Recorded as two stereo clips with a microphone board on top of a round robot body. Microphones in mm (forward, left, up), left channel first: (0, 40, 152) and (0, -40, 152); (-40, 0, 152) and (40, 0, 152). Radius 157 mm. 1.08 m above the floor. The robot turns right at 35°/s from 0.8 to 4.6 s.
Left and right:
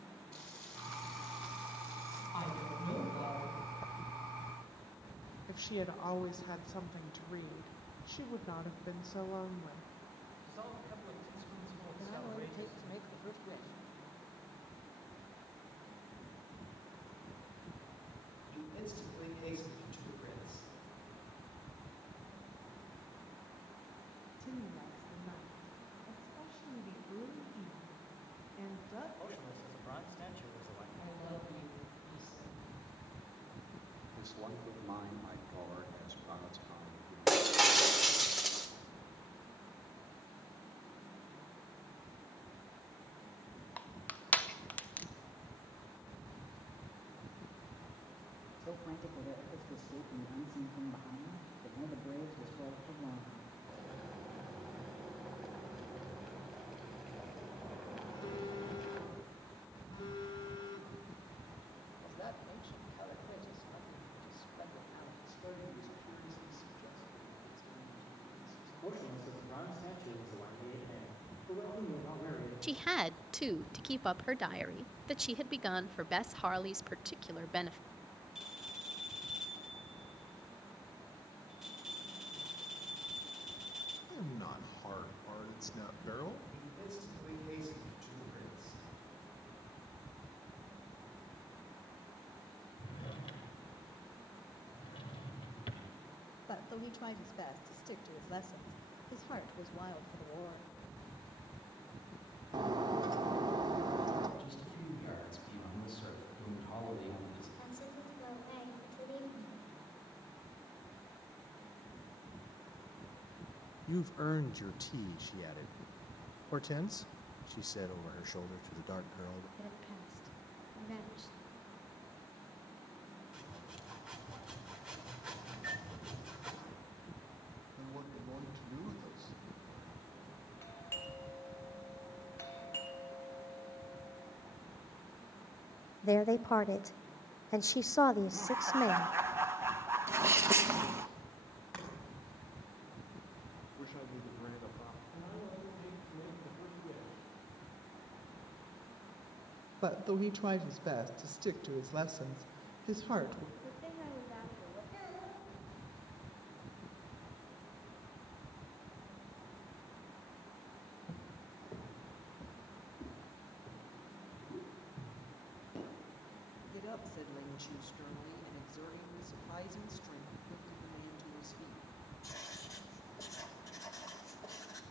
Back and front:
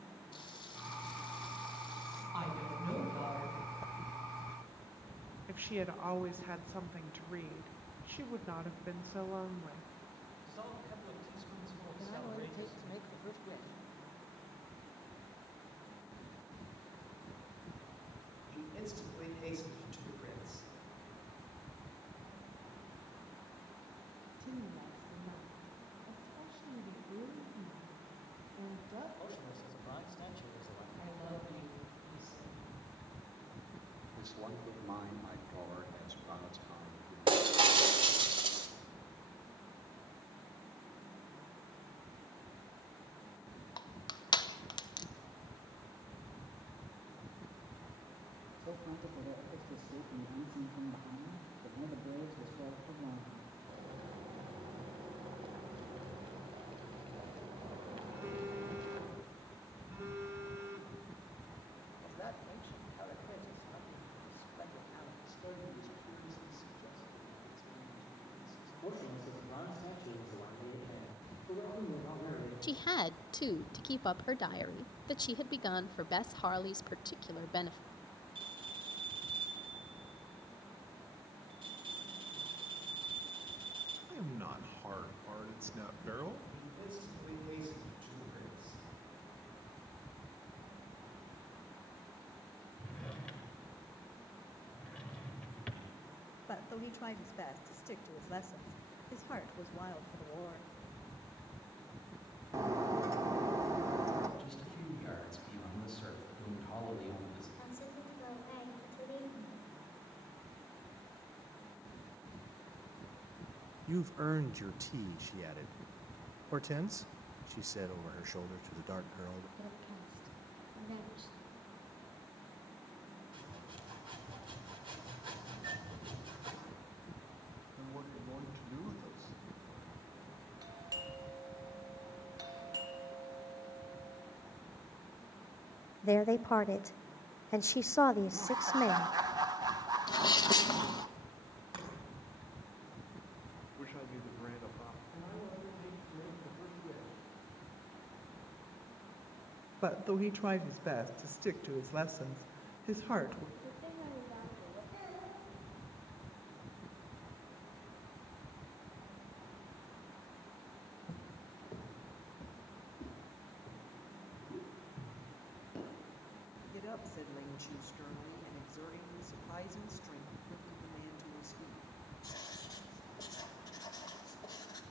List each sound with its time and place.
0.3 s frying: 170° left, 5 m; by 2.2 s 140° right, 5 m
2.3 s a woman speaking: 35° left, 8.5 m; by 3.6 s 80° left, 8.5 m
3.8 s writing: 45° left, 1.6 m
5.5 s a woman speaking: 65° left, 1.6 m
10.5 s a man speaking: 30° right, 5 m
12.0 s a man speaking: 135° left, 1.5 m
18.5 s a man speaking: 85° left, 7.5 m
24.4 s a woman speaking: 10° left, 2 m
29.2 s a man speaking: 160° left, 3 m
31.0 s a woman speaking: 70° left, 6.5 m
34.1 s a man speaking: 40° right, 3 m
37.3 s breaking glass: straight ahead, 2.5 m
43.8 s crushing: 160° left, 1.3 m
48.6 s a man speaking: 5° left, 2 m
53.7 s boiling: straight ahead, 3 m
58.1 s a phone buzzing: 60° left, 3.5 m
62.0 s a man speaking: 115° left, 3 m
65.2 s a man speaking: 135° left, 5 m
68.8 s a man speaking: 140° left, 4.5 m
72.6 s a woman speaking: 175° right, 0.5 m
78.3 s a bell: 5° right, 3 m
84.1 s a man speaking: 55° left, 1.6 m
86.5 s a man speaking: 5° right, 6.5 m
92.8 s a drawer: 100° left, 1.0 m
96.5 s a woman speaking: 120° left, 1.2 m
102.5 s breaking glass: 50° right, 1.3 m
104.4 s a man speaking: 95° left, 7 m
107.6 s a woman speaking: 115° left, 5 m
113.9 s a man speaking: 50° left, 0.5 m
119.6 s a woman speaking: 5° right, 2 m
123.3 s sawing: 10° right, 3.5 m
125.5 s a microwave: 25° right, 1.4 m
127.8 s a man speaking: 50° right, 2 m
130.6 s a doorbell: 35° left, 3 m
136.0 s a woman speaking: 130° left, 0.7 m
138.3 s laughter: 30° right, 1.6 m
140.1 s a sneeze: 150° right, 1.1 m
141.7 s chopping: 10° left, 6 m
143.8 s a man speaking: 115° left, 2.5 m
145.1 s a man speaking: 110° left, 4.5 m
149.8 s a woman speaking: 65° right, 1.0 m
153.6 s a woman speaking: 5° right, 2 m
154.9 s a child speaking: 5° left, 5 m
161.1 s footsteps: 130° left, 2.5 m; by 165.3 s 145° left, 5.5 m
164.5 s a pop: 100° left, 9.5 m
166.7 s a woman speaking: 125° left, 2 m
172.2 s writing: 140° left, 3 m